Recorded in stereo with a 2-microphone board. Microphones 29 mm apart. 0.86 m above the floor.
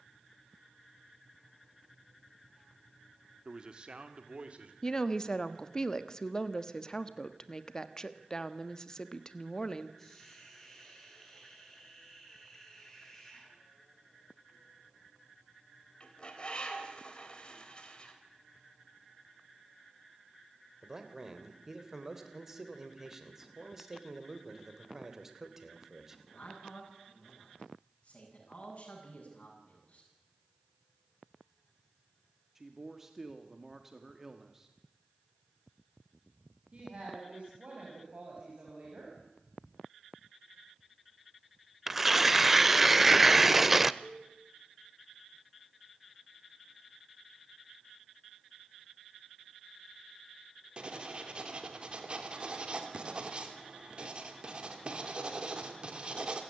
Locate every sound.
3.5 s a man speaking: 30° right (ahead or behind), 2.0 m; by 4.7 s 45° right (ahead or behind), 3 m
4.8 s a woman speaking: 25° left (ahead or behind), 1.3 m
10.0 s a hiss: 10° left (ahead or behind), 7 m
16.0 s a bird: 35° left (ahead or behind), 3 m
20.8 s a man speaking: 15° right (ahead or behind), 3 m
26.3 s a man speaking: 40° left (ahead or behind), 8 m
32.5 s a man speaking: 15° right (ahead or behind), 1.9 m
36.7 s a woman speaking: 40° right (ahead or behind), 6.5 m
41.9 s tearing paper: 10° right (ahead or behind), 0.6 m
44.0 s a cowbell: centre (ahead or behind), 9.5 m
50.8 s writing: 35° right (ahead or behind), 3 m